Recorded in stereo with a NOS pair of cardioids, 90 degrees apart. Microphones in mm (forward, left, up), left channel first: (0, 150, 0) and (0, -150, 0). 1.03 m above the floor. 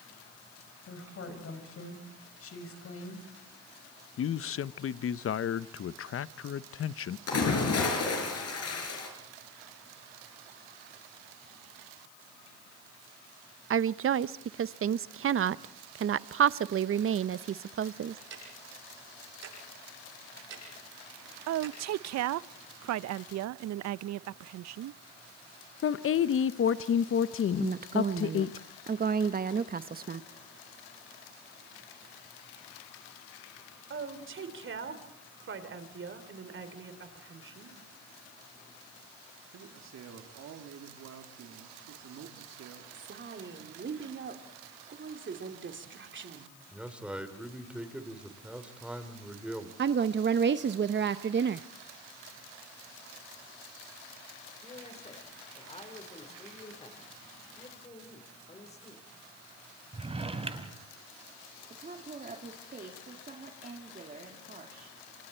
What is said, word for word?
Her heart felt clean. She exclaimed. You simply desired to attract her attention. I rejoice because things cannot, cannot possibly remain as he supposes. Oh, take care, cried Anthea in an agony of apprehension. From A D fourteen fourteen up to eight. I'm going by a Newcastle map. Oh, take care, cried Anthea in an agony of apprehension. Print the sale of all native wild beans with remote sale. Sighing, leaping up, voices of destruction. Yes, I'd really take it as a pastime and regale. I'm going to run races with her after dinner. The contour of his face was somewhat angular and harsh.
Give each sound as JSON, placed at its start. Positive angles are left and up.
{"t": 0.9, "sound": "a woman speaking", "azimuth_deg": 50, "distance_m": 6.0}
{"t": 4.2, "sound": "a man speaking", "azimuth_deg": 50, "distance_m": 0.8}
{"t": 7.3, "sound": "a splash", "azimuth_deg": 55, "distance_m": 6.5}
{"t": 13.7, "sound": "a woman speaking", "azimuth_deg": -45, "distance_m": 0.8}
{"t": 18.3, "sound": "ticking", "azimuth_deg": -60, "distance_m": 9.5}
{"t": 21.5, "sound": "a woman speaking", "azimuth_deg": -65, "distance_m": 0.5}
{"t": 25.8, "sound": "a woman speaking", "azimuth_deg": 45, "distance_m": 0.8}
{"t": 27.6, "sound": "a woman speaking", "azimuth_deg": -30, "distance_m": 0.9}
{"t": 33.9, "sound": "a woman speaking", "azimuth_deg": -40, "distance_m": 3.5}
{"t": 39.5, "sound": "a man speaking", "azimuth_deg": -65, "distance_m": 2.5}
{"t": 42.9, "sound": "a woman speaking", "azimuth_deg": -40, "distance_m": 3.5}
{"t": 46.7, "sound": "a man speaking", "azimuth_deg": -5, "distance_m": 3.5}
{"t": 49.8, "sound": "a woman speaking", "azimuth_deg": -40, "distance_m": 0.8}
{"t": 54.6, "sound": "a man speaking", "azimuth_deg": 20, "distance_m": 4.0}
{"t": 59.9, "sound": "a drawer", "azimuth_deg": -20, "distance_m": 2.5}
{"t": 61.7, "sound": "a woman speaking", "azimuth_deg": -30, "distance_m": 3.0}